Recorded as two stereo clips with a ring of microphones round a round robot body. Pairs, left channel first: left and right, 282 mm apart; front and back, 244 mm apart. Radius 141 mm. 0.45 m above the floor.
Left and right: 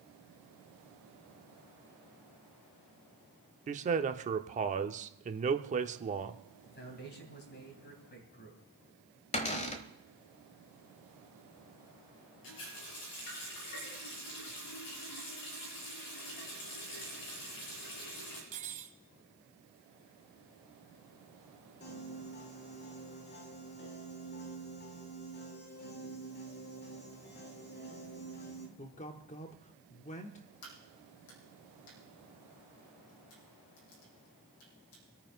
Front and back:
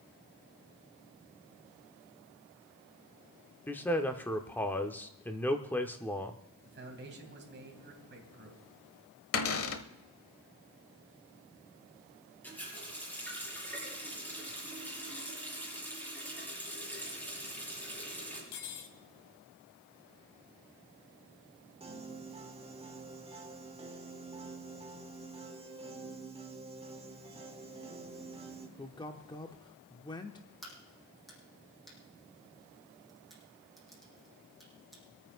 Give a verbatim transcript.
She said after a pause, in no place law. The foundation was made earthquake-proof. Oh, gob gob went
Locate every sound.
3.7 s a man speaking: 70° right, 0.8 m
6.7 s a man speaking: 140° left, 3 m
9.3 s a cupboard door: 25° left, 1.2 m
12.4 s a running tap: 85° left, 7 m
18.5 s cutlery clinking: 25° right, 1.6 m
21.8 s a piano: 125° left, 1.4 m
28.8 s a man speaking: 55° left, 0.8 m
30.6 s a crack: 90° left, 6.5 m